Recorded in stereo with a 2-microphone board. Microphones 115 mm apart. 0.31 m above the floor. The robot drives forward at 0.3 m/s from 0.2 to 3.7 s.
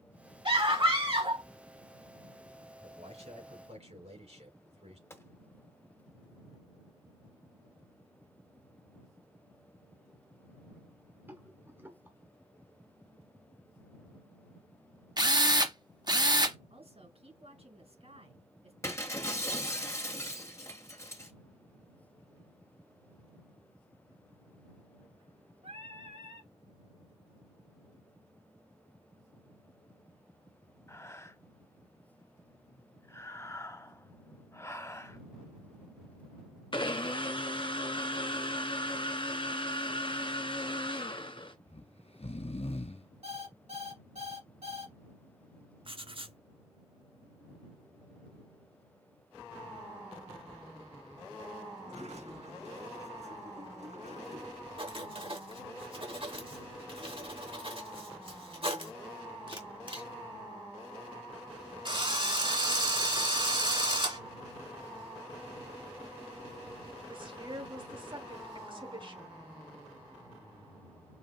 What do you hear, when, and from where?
0.5 s a scream: 50° right (ahead or behind), 2.5 m
2.8 s a man speaking: 75° right (ahead or behind), 5 m
5.1 s a gunshot: 20° left (ahead or behind), 1.0 m
11.3 s a rattle: 20° right (ahead or behind), 1.3 m
15.2 s a drill: 40° right (ahead or behind), 0.9 m
16.7 s a woman speaking: 60° right (ahead or behind), 4.5 m
18.8 s breaking glass: 25° left (ahead or behind), 1.6 m
25.6 s singing: 75° right (ahead or behind), 3.5 m
30.9 s breathing: 25° left (ahead or behind), 0.6 m
36.7 s a blender: 45° left (ahead or behind), 0.8 m
41.7 s snoring: 65° left (ahead or behind), 0.7 m
43.2 s an alarm clock: 75° right (ahead or behind), 3 m
45.9 s writing: 50° right (ahead or behind), 0.7 m
51.8 s a sliding door: 70° right (ahead or behind), 3 m
54.8 s writing: 55° right (ahead or behind), 2.5 m
59.5 s a camera shutter: 45° right (ahead or behind), 2 m
61.9 s a drill: 45° right (ahead or behind), 2.5 m
67.1 s a woman speaking: 50° right (ahead or behind), 2.5 m